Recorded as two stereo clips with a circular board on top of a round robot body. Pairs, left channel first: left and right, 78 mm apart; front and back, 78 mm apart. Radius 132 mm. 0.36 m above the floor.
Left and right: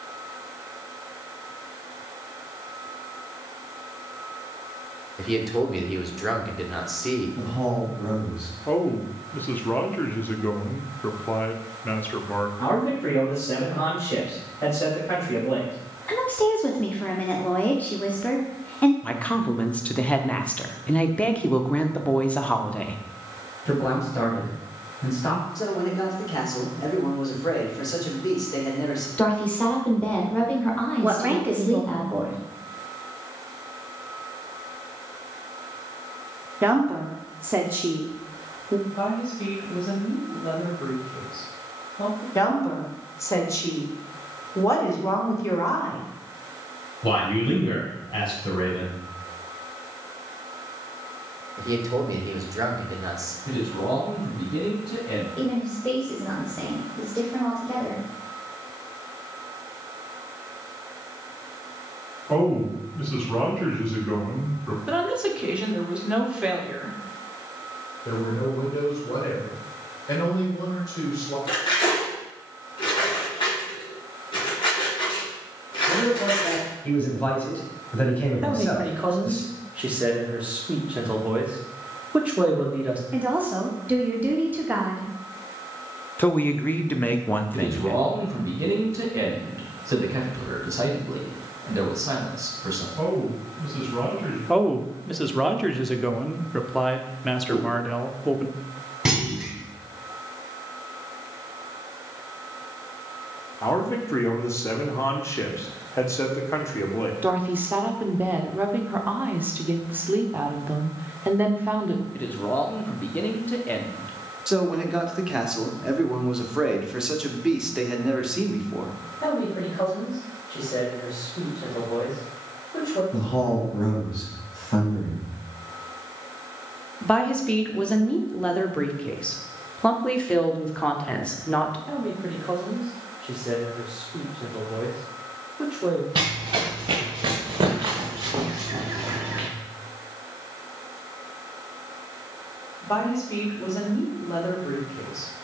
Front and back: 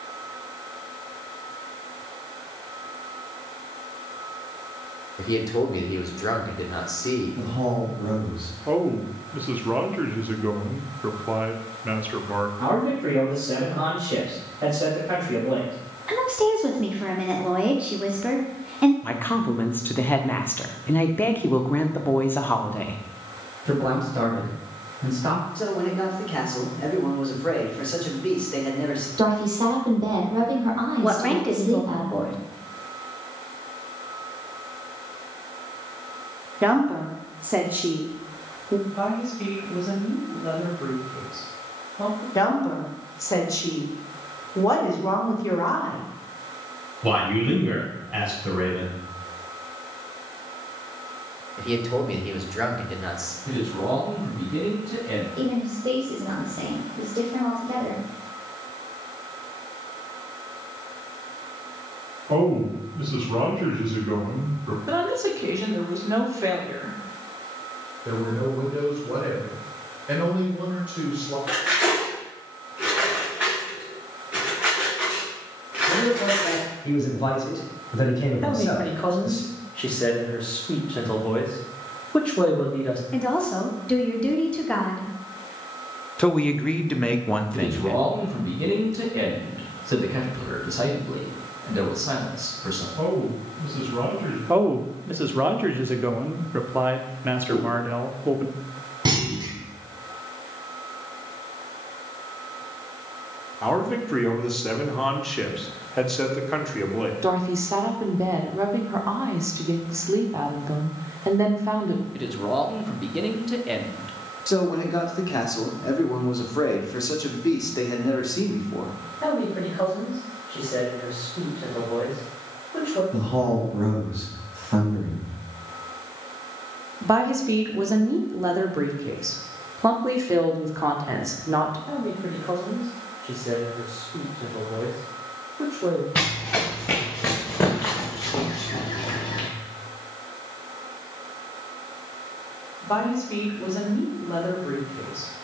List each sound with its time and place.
5.2 s a man speaking: straight ahead, 1.4 m
7.4 s a man speaking: 170° right, 3 m
8.7 s a man speaking: 130° left, 1.0 m
12.6 s a man speaking: 140° left, 3.5 m
16.1 s a woman speaking: 125° left, 1.1 m
19.0 s a woman speaking: 35° left, 0.9 m
23.6 s a man speaking: 140° left, 3 m
25.6 s a man speaking: 70° left, 2.5 m
29.2 s a woman speaking: 160° left, 1.6 m
31.0 s a woman speaking: 75° right, 1.2 m
36.6 s a woman speaking: 130° right, 0.9 m
38.9 s a woman speaking: 100° left, 2.5 m
42.4 s a woman speaking: 45° left, 1.5 m
47.0 s a man speaking: 105° left, 3.5 m
51.6 s a man speaking: 95° right, 1.6 m
53.5 s a man speaking: 110° left, 3.5 m
55.4 s a woman speaking: 170° left, 1.8 m
62.3 s a man speaking: 170° left, 3.5 m
64.9 s a woman speaking: 160° right, 1.6 m
68.0 s a man speaking: 110° left, 2 m
71.5 s cutlery clinking: 105° left, 2.5 m
75.9 s a man speaking: 25° left, 2 m
78.4 s a man speaking: 50° right, 1.3 m
83.1 s a woman speaking: 60° right, 1.5 m
86.2 s a man speaking: 60° left, 0.8 m
87.5 s a man speaking: 135° right, 2 m
93.0 s a man speaking: 170° right, 3.5 m
94.5 s a man speaking: 175° left, 0.9 m
97.5 s a whoosh: 135° left, 3 m
99.0 s a clunk: 170° right, 1.4 m
103.6 s a man speaking: 85° left, 1.3 m
107.2 s a woman speaking: 145° right, 1.0 m
112.1 s a man speaking: 95° left, 1.1 m
114.5 s a man speaking: 10° right, 1.2 m
119.2 s a man speaking: 60° left, 2.5 m
123.1 s a man speaking: 125° left, 3 m
127.0 s a woman speaking: 160° left, 1.1 m
131.9 s a man speaking: 165° right, 1.2 m
136.2 s running footsteps: 75° right, 2 m; by 139.5 s 20° right, 0.9 m
142.8 s a woman speaking: 50° left, 2 m